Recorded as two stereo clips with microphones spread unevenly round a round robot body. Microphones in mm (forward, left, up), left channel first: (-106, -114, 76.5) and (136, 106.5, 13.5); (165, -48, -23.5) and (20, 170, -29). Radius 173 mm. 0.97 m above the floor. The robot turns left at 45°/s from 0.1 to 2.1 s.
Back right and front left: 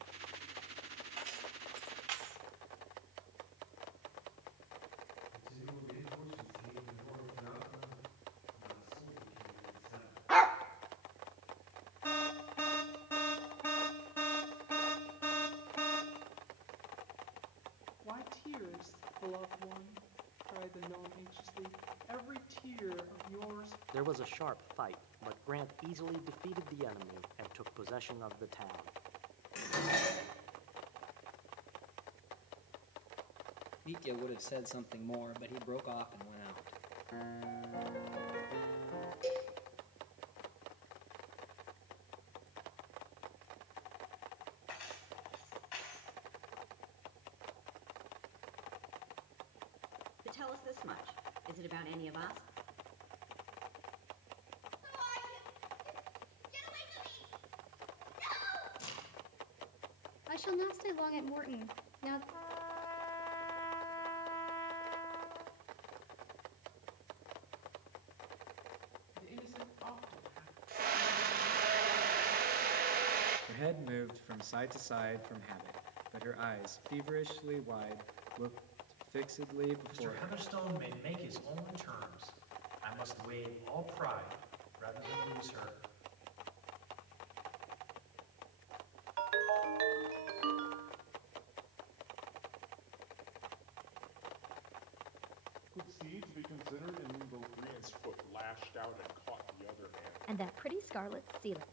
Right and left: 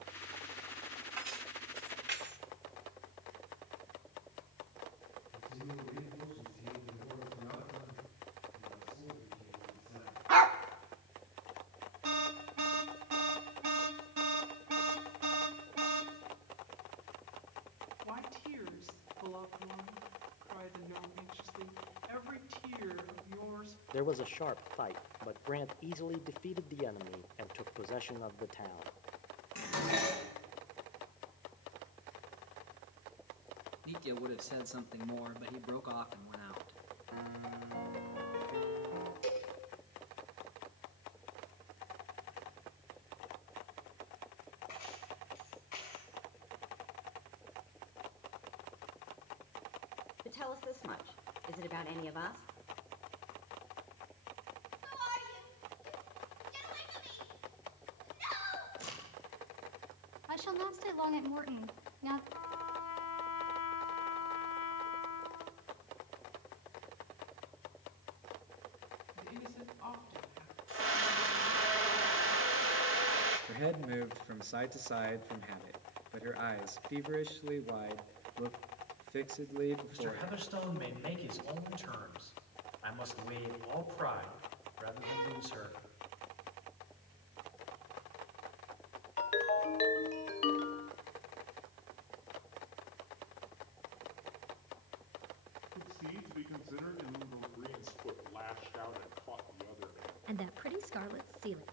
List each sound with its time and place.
1.2 s keys jangling: 115° left, 1.5 m; by 2.4 s 75° left, 1.5 m
5.3 s a man speaking: 140° right, 8.5 m
10.3 s a dog barking: 140° left, 1.0 m
12.0 s an alarm: 135° left, 2 m
18.0 s a woman speaking: 140° left, 2.5 m
23.9 s a man speaking: 5° left, 0.7 m
29.6 s dishes clattering: 175° left, 4 m
33.9 s a man speaking: 150° left, 1.1 m
37.1 s a piano: 160° left, 2.5 m
39.2 s a cowbell: 140° left, 5.5 m
44.7 s keys jangling: 125° right, 6 m
50.2 s a woman speaking: 25° left, 1.1 m
54.8 s a shout: 155° left, 6.5 m
58.8 s a crack: 175° right, 7.5 m
60.3 s a woman speaking: 155° left, 0.9 m
62.3 s a trumpet: 55° right, 1.0 m
69.2 s a woman speaking: 165° left, 5 m
70.7 s a scream: 95° left, 1.4 m
73.5 s a man speaking: 85° left, 1.4 m
79.9 s a man speaking: 90° left, 5.5 m
85.0 s a violin: 120° left, 3 m
89.2 s a ringtone: 10° left, 1.0 m
95.7 s a man speaking: 115° left, 2 m
97.5 s a man speaking: 145° right, 2 m
100.3 s a woman speaking: 125° left, 0.7 m